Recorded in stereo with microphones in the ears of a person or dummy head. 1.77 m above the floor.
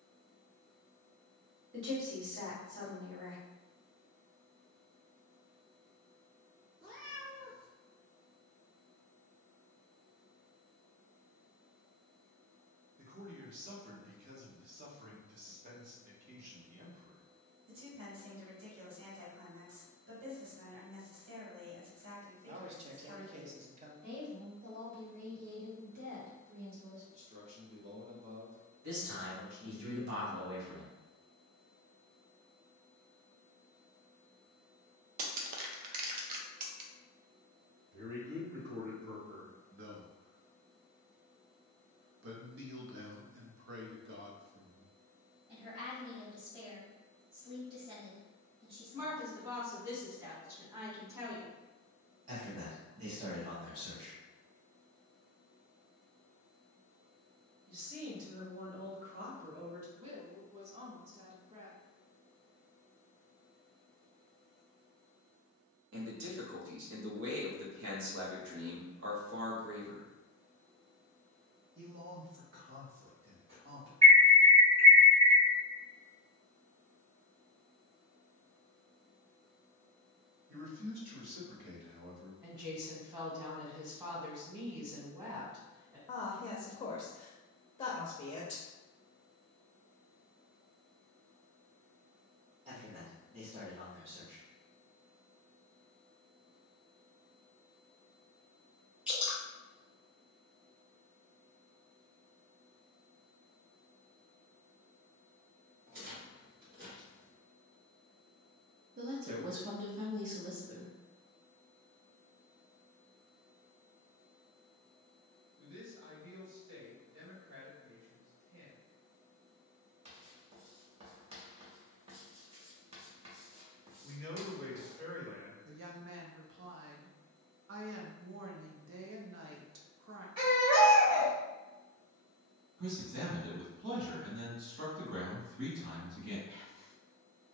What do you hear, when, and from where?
1.7 s a woman speaking: 70° right (ahead or behind), 1.6 m
6.8 s a cat meowing: 60° right (ahead or behind), 1.8 m
13.0 s a man speaking: 45° right (ahead or behind), 1.0 m
17.7 s a woman speaking: 75° right (ahead or behind), 1.9 m
22.5 s a man speaking: 40° right (ahead or behind), 0.6 m
24.0 s a woman speaking: 55° right (ahead or behind), 1.6 m
27.1 s a man speaking: 35° right (ahead or behind), 0.7 m
28.8 s a man speaking: 70° right (ahead or behind), 1.3 m
35.2 s crushing: 50° right (ahead or behind), 0.5 m
37.9 s a man speaking: 60° right (ahead or behind), 1.5 m
39.7 s a man speaking: 70° right (ahead or behind), 0.7 m
45.5 s a woman speaking: 25° right (ahead or behind), 1.6 m
48.9 s a woman speaking: 15° right (ahead or behind), 1.2 m
52.3 s a man speaking: 50° right (ahead or behind), 1.3 m
57.7 s a woman speaking: 50° right (ahead or behind), 1.2 m
60.0 s a woman speaking: 35° right (ahead or behind), 0.7 m
65.9 s a man speaking: 80° right, 0.9 m
71.8 s a man speaking: 60° right (ahead or behind), 1.2 m
74.0 s an alarm: 40° right (ahead or behind), 1.2 m
80.5 s a man speaking: 60° right (ahead or behind), 1.1 m
82.4 s a woman speaking: 20° right (ahead or behind), 1.2 m
86.1 s a woman speaking: 25° left (ahead or behind), 0.5 m
92.7 s a man speaking: 35° right (ahead or behind), 1.4 m
99.1 s dripping: centre (ahead or behind), 0.6 m
105.9 s a rattle: 55° right (ahead or behind), 1.6 m
109.0 s a woman speaking: 45° right (ahead or behind), 0.5 m
115.6 s a man speaking: 85° right, 1.3 m
120.0 s writing: 35° right (ahead or behind), 0.5 m
124.0 s a man speaking: 55° right (ahead or behind), 1.7 m
125.7 s a woman speaking: 75° right (ahead or behind), 0.6 m
130.4 s a baby crying: 25° right (ahead or behind), 1.2 m
132.8 s a man speaking: 85° right, 1.6 m
136.5 s whispering: 75° right (ahead or behind), 1.2 m